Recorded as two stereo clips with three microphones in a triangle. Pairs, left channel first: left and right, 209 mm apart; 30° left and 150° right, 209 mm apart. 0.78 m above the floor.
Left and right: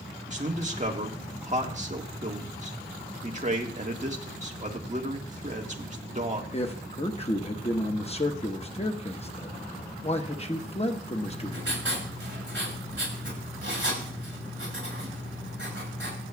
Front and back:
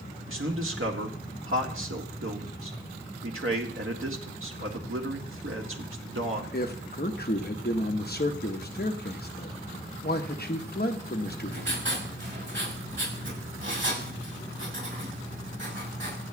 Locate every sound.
0.3 s a man speaking: 145° right, 1.6 m
6.5 s a man speaking: 40° left, 1.0 m
11.2 s writing: 120° right, 5.5 m